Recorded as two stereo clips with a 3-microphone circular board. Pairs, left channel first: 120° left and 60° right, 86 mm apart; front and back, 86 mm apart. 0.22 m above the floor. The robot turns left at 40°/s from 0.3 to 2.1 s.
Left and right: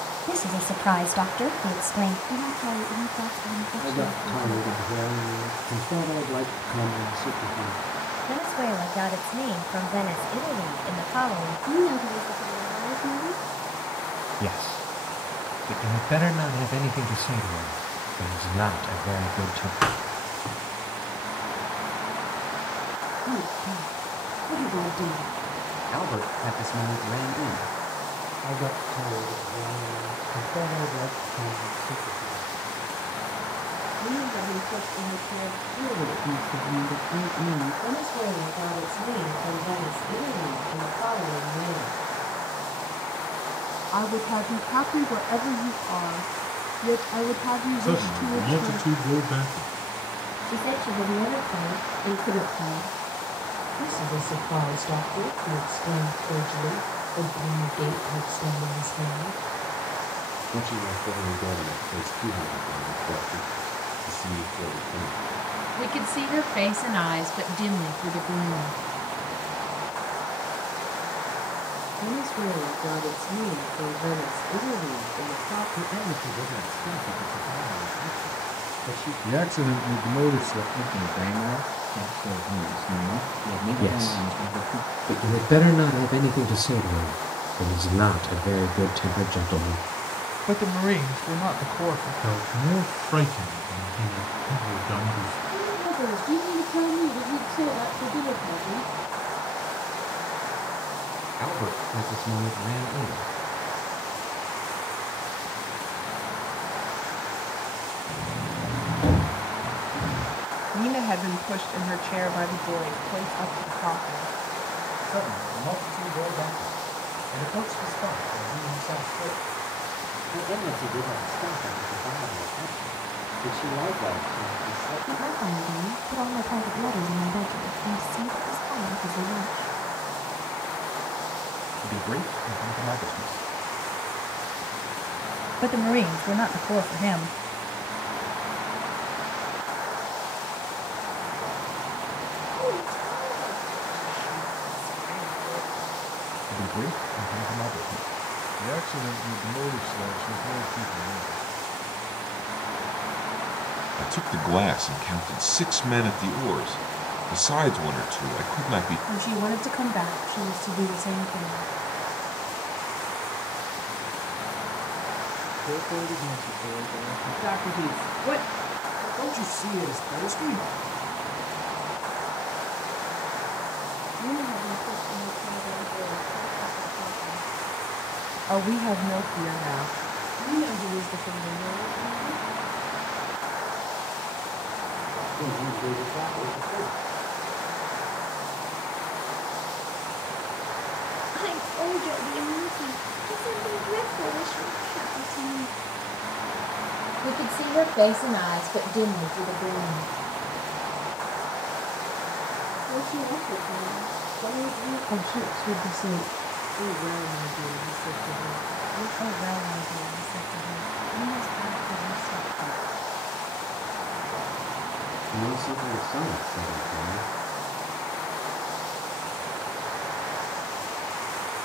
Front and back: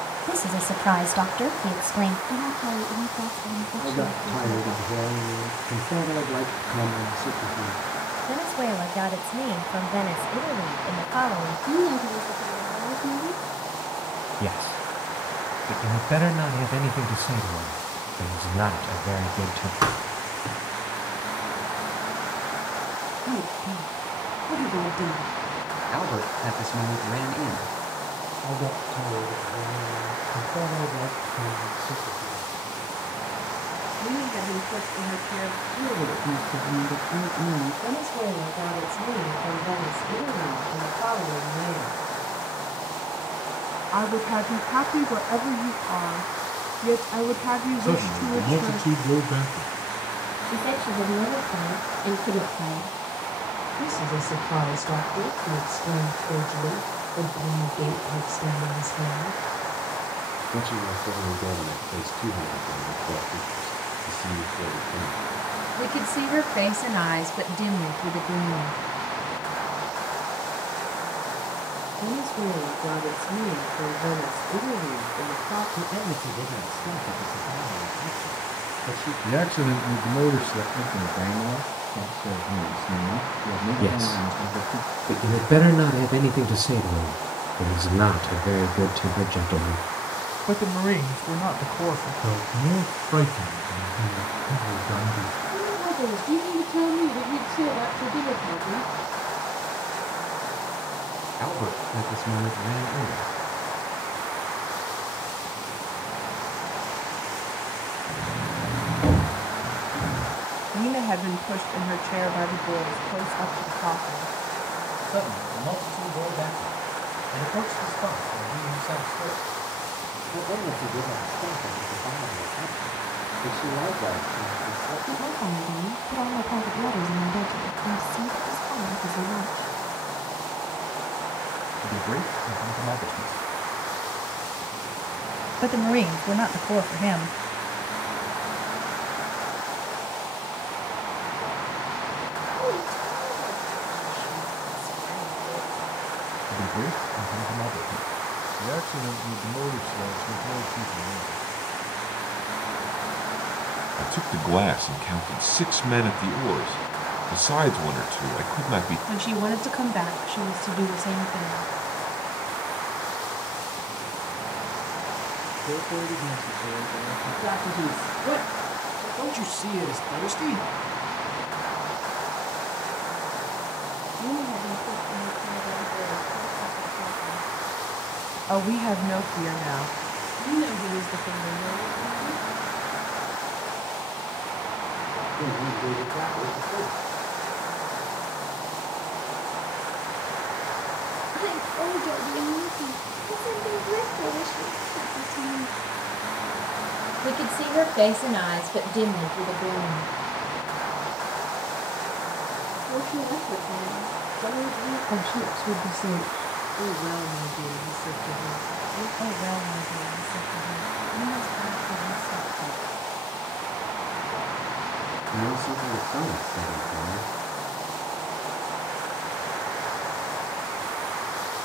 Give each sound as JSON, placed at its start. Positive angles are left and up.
{"t": 0.3, "sound": "a woman speaking", "azimuth_deg": -170, "distance_m": 1.2}
{"t": 2.3, "sound": "a woman speaking", "azimuth_deg": 160, "distance_m": 7.5}
{"t": 3.8, "sound": "a man speaking", "azimuth_deg": 135, "distance_m": 2.5}
{"t": 8.3, "sound": "a woman speaking", "azimuth_deg": 155, "distance_m": 1.0}
{"t": 11.7, "sound": "a woman speaking", "azimuth_deg": -170, "distance_m": 3.5}
{"t": 14.4, "sound": "a man speaking", "azimuth_deg": 165, "distance_m": 1.1}
{"t": 19.8, "sound": "a door slam", "azimuth_deg": -145, "distance_m": 1.7}
{"t": 23.3, "sound": "a woman speaking", "azimuth_deg": 125, "distance_m": 2.0}
{"t": 25.9, "sound": "a man speaking", "azimuth_deg": 110, "distance_m": 1.6}
{"t": 28.4, "sound": "a man speaking", "azimuth_deg": -170, "distance_m": 4.5}
{"t": 34.0, "sound": "a woman speaking", "azimuth_deg": 115, "distance_m": 5.0}
{"t": 35.7, "sound": "a woman speaking", "azimuth_deg": -160, "distance_m": 3.5}
{"t": 37.8, "sound": "a woman speaking", "azimuth_deg": 125, "distance_m": 5.5}
{"t": 43.9, "sound": "a woman speaking", "azimuth_deg": 135, "distance_m": 1.7}
{"t": 47.8, "sound": "a man speaking", "azimuth_deg": -155, "distance_m": 3.0}
{"t": 50.5, "sound": "a woman speaking", "azimuth_deg": 160, "distance_m": 3.5}
{"t": 53.8, "sound": "a woman speaking", "azimuth_deg": 135, "distance_m": 6.5}
{"t": 60.5, "sound": "a man speaking", "azimuth_deg": 175, "distance_m": 3.5}
{"t": 65.8, "sound": "a woman speaking", "azimuth_deg": -140, "distance_m": 2.0}
{"t": 72.0, "sound": "a woman speaking", "azimuth_deg": 155, "distance_m": 3.0}
{"t": 75.8, "sound": "a man speaking", "azimuth_deg": -160, "distance_m": 4.0}
{"t": 79.2, "sound": "a man speaking", "azimuth_deg": -60, "distance_m": 1.1}
{"t": 80.7, "sound": "a man speaking", "azimuth_deg": -135, "distance_m": 3.0}
{"t": 83.8, "sound": "a man speaking", "azimuth_deg": 150, "distance_m": 2.5}
{"t": 90.5, "sound": "a woman speaking", "azimuth_deg": 50, "distance_m": 1.2}
{"t": 92.2, "sound": "a man speaking", "azimuth_deg": -150, "distance_m": 2.0}
{"t": 95.5, "sound": "a woman speaking", "azimuth_deg": 150, "distance_m": 7.0}
{"t": 101.4, "sound": "a man speaking", "azimuth_deg": 70, "distance_m": 1.5}
{"t": 108.1, "sound": "a sliding door", "azimuth_deg": 110, "distance_m": 2.5}
{"t": 110.7, "sound": "a woman speaking", "azimuth_deg": -175, "distance_m": 1.3}
{"t": 115.1, "sound": "a man speaking", "azimuth_deg": 160, "distance_m": 10.0}
{"t": 120.3, "sound": "a man speaking", "azimuth_deg": -145, "distance_m": 5.5}
{"t": 125.1, "sound": "a woman speaking", "azimuth_deg": -25, "distance_m": 1.5}
{"t": 131.8, "sound": "a man speaking", "azimuth_deg": 160, "distance_m": 1.7}
{"t": 135.6, "sound": "a woman speaking", "azimuth_deg": 135, "distance_m": 1.0}
{"t": 142.5, "sound": "a woman speaking", "azimuth_deg": -135, "distance_m": 5.0}
{"t": 146.5, "sound": "a man speaking", "azimuth_deg": 170, "distance_m": 1.6}
{"t": 148.6, "sound": "a man speaking", "azimuth_deg": 175, "distance_m": 0.9}
{"t": 154.0, "sound": "a man speaking", "azimuth_deg": -130, "distance_m": 1.1}
{"t": 159.1, "sound": "a woman speaking", "azimuth_deg": 105, "distance_m": 1.5}
{"t": 165.7, "sound": "a man speaking", "azimuth_deg": -145, "distance_m": 4.0}
{"t": 167.4, "sound": "a man speaking", "azimuth_deg": -165, "distance_m": 4.0}
{"t": 169.2, "sound": "a man speaking", "azimuth_deg": 100, "distance_m": 1.6}
{"t": 174.2, "sound": "a woman speaking", "azimuth_deg": 145, "distance_m": 3.5}
{"t": 178.5, "sound": "a woman speaking", "azimuth_deg": -95, "distance_m": 1.2}
{"t": 180.4, "sound": "a woman speaking", "azimuth_deg": -115, "distance_m": 3.0}
{"t": 185.4, "sound": "a man speaking", "azimuth_deg": 140, "distance_m": 8.0}
{"t": 191.3, "sound": "a woman speaking", "azimuth_deg": -140, "distance_m": 3.5}
{"t": 197.2, "sound": "a woman speaking", "azimuth_deg": 170, "distance_m": 6.0}
{"t": 202.7, "sound": "a woman speaking", "azimuth_deg": 145, "distance_m": 7.5}
{"t": 205.1, "sound": "a woman speaking", "azimuth_deg": 165, "distance_m": 6.5}
{"t": 206.8, "sound": "a woman speaking", "azimuth_deg": -100, "distance_m": 2.5}
{"t": 209.2, "sound": "a woman speaking", "azimuth_deg": 140, "distance_m": 1.2}
{"t": 215.3, "sound": "a man speaking", "azimuth_deg": 135, "distance_m": 2.5}